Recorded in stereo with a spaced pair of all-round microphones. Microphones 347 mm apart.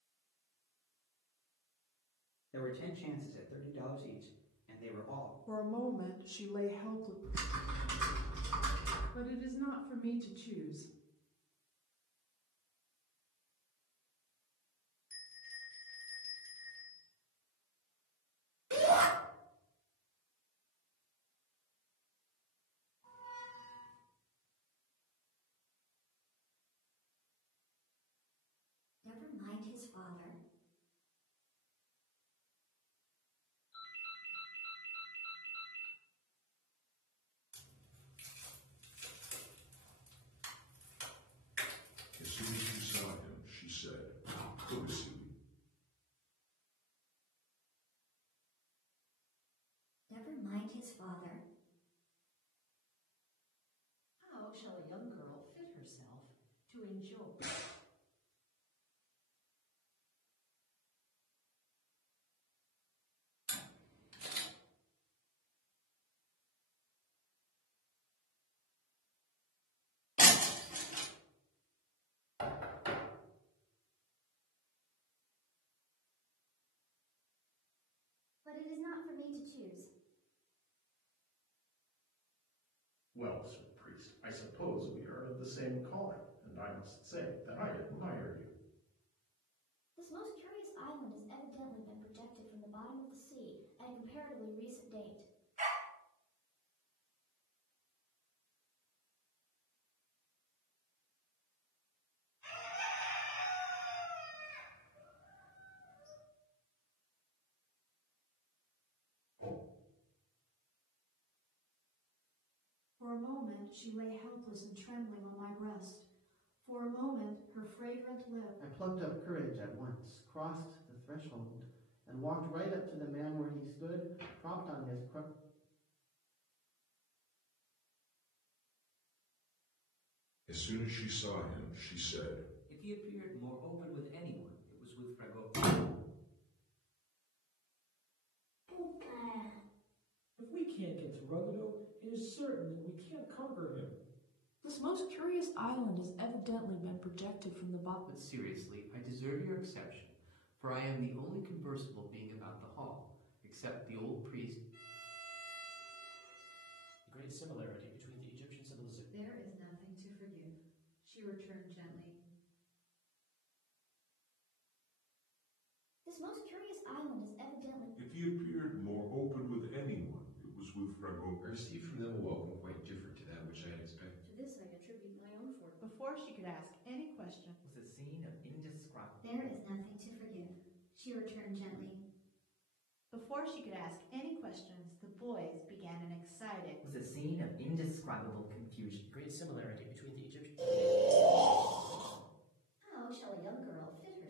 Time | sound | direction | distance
2.5 | a man speaking | 40° left (ahead or behind) | 0.6 m
5.5 | a woman speaking | 10° left (ahead or behind) | 0.6 m
7.2 | typing on a keyboard | 65° right (ahead or behind) | 1.3 m
9.1 | a woman speaking | 30° left (ahead or behind) | 0.8 m
15.1 | a bell | 40° left (ahead or behind) | 1.4 m
18.7 | a shout | 65° right (ahead or behind) | 1.5 m
23.0 | a squeak | 25° left (ahead or behind) | 0.9 m
29.0 | a woman speaking | 40° left (ahead or behind) | 1.3 m
33.7 | a ringtone | 55° left (ahead or behind) | 1.6 m
37.5 | a crack | 40° right (ahead or behind) | 1.8 m
42.2 | a man speaking | 45° left (ahead or behind) | 1.0 m
44.2 | a zipper | 40° right (ahead or behind) | 0.8 m
50.1 | a woman speaking | 35° left (ahead or behind) | 0.6 m
54.2 | a woman speaking | 75° left (ahead or behind) | 1.0 m
57.4 | a crack | 30° left (ahead or behind) | 0.5 m
63.5 | a camera shutter | 50° right (ahead or behind) | 1.4 m
70.2 | breaking glass | 25° left (ahead or behind) | 0.6 m
72.4 | knocking | 85° right | 1.4 m
78.5 | a woman speaking | 10° right (ahead or behind) | 1.0 m
83.2 | a man speaking | 35° left (ahead or behind) | 1.5 m
90.0 | a woman speaking | 15° left (ahead or behind) | 0.9 m
95.6 | a dog barking | 25° right (ahead or behind) | 0.7 m
102.4 | a bird | 60° left (ahead or behind) | 1.3 m
109.4 | a whoosh | 75° right (ahead or behind) | 1.5 m
113.0 | a woman speaking | 60° right (ahead or behind) | 1.5 m
118.6 | a man speaking | 5° right (ahead or behind) | 0.9 m
124.2 | a cupboard door | 65° right (ahead or behind) | 1.8 m
130.5 | a man speaking | 35° left (ahead or behind) | 0.9 m
132.7 | a man speaking | 60° left (ahead or behind) | 0.9 m
135.5 | a door slam | 65° right (ahead or behind) | 1.6 m
138.7 | a child speaking | 50° right (ahead or behind) | 1.6 m
140.4 | a man speaking | 65° right (ahead or behind) | 1.6 m
144.6 | a woman speaking | 55° left (ahead or behind) | 0.6 m
148.1 | a man speaking | 70° right (ahead or behind) | 0.8 m
154.7 | a violin | 25° left (ahead or behind) | 0.8 m
157.1 | a man speaking | 15° left (ahead or behind) | 0.9 m
159.1 | a woman speaking | 35° right (ahead or behind) | 1.0 m
166.1 | a woman speaking | 25° right (ahead or behind) | 1.0 m
168.0 | a man speaking | 40° left (ahead or behind) | 0.9 m
171.4 | a man speaking | 45° left (ahead or behind) | 1.3 m
174.2 | a woman speaking | 30° right (ahead or behind) | 0.9 m
175.8 | a woman speaking | 5° left (ahead or behind) | 0.5 m
177.6 | a man speaking | 25° left (ahead or behind) | 0.8 m
179.2 | a woman speaking | 55° right (ahead or behind) | 1.6 m
183.1 | a woman speaking | centre (ahead or behind) | 0.8 m
186.8 | a man speaking | 30° left (ahead or behind) | 1.0 m
189.1 | a man speaking | 35° left (ahead or behind) | 0.6 m
190.6 | snoring | 20° right (ahead or behind) | 1.5 m
192.8 | a woman speaking | 60° left (ahead or behind) | 1.4 m